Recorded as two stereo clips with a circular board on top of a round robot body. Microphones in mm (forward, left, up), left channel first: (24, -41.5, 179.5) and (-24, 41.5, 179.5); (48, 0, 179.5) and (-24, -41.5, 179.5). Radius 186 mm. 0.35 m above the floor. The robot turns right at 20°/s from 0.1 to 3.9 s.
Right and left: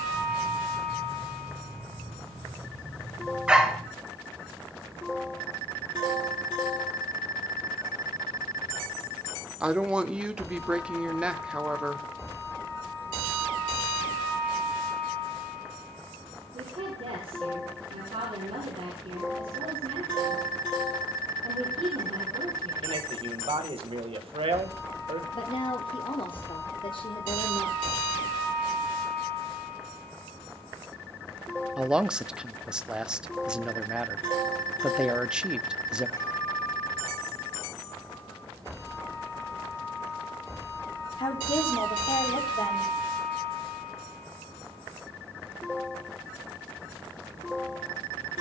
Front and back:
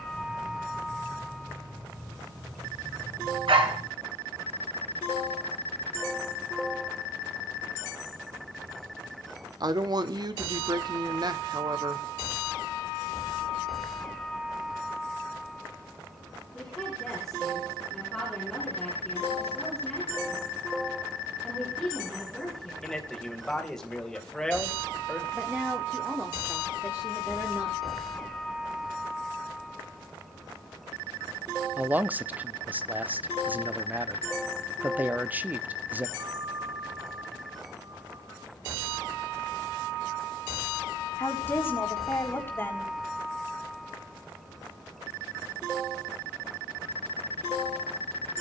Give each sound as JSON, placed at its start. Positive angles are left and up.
{"t": 3.5, "sound": "a dog barking", "azimuth_deg": -160, "distance_m": 2.0}
{"t": 9.6, "sound": "a woman speaking", "azimuth_deg": -160, "distance_m": 1.4}
{"t": 16.5, "sound": "a woman speaking", "azimuth_deg": 115, "distance_m": 7.0}
{"t": 22.8, "sound": "a man speaking", "azimuth_deg": 115, "distance_m": 3.0}
{"t": 25.3, "sound": "a woman speaking", "azimuth_deg": -80, "distance_m": 1.8}
{"t": 31.8, "sound": "a man speaking", "azimuth_deg": -170, "distance_m": 1.0}
{"t": 36.2, "sound": "a guitar", "azimuth_deg": -115, "distance_m": 9.5}
{"t": 41.2, "sound": "a woman speaking", "azimuth_deg": -25, "distance_m": 4.0}